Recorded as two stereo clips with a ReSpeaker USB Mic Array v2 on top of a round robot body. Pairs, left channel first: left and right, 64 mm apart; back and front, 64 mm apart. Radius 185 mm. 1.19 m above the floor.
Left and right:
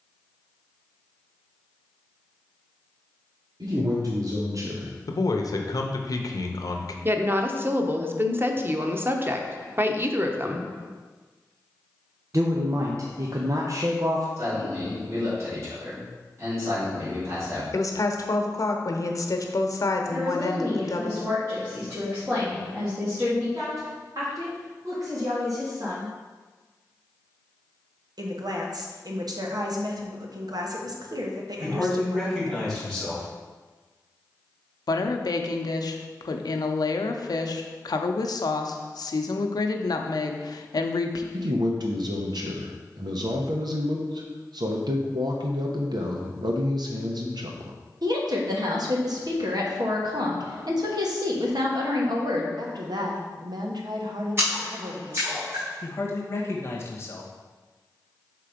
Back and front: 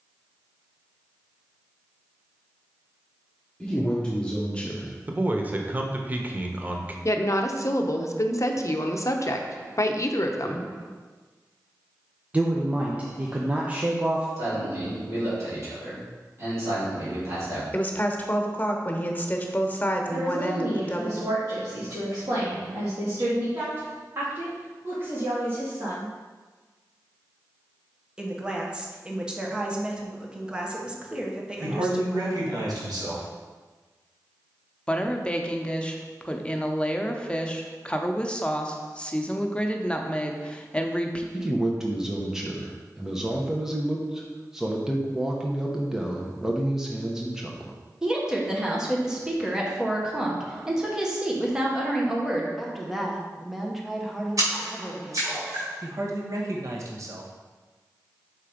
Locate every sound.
3.6 s a man speaking: 105° right, 1.6 m; by 4.9 s 120° right, 0.7 m
5.1 s a man speaking: 65° left, 0.8 m
7.0 s a woman speaking: 145° right, 0.8 m
12.3 s a man speaking: 65° right, 0.8 m
14.4 s a man speaking: 40° right, 3 m
17.7 s a woman speaking: 115° left, 1.0 m
20.1 s a woman speaking: 35° right, 2.5 m
23.5 s a woman speaking: 55° right, 2.5 m
28.2 s a woman speaking: 75° right, 1.1 m
31.6 s a man speaking: straight ahead, 3 m
34.9 s a woman speaking: 105° left, 0.6 m
41.3 s a man speaking: 85° right, 0.7 m
48.0 s a woman speaking: 80° right, 1.4 m
52.6 s a woman speaking: 90° right, 0.9 m
54.4 s a splash: 35° right, 2.5 m
55.8 s a man speaking: 40° left, 1.0 m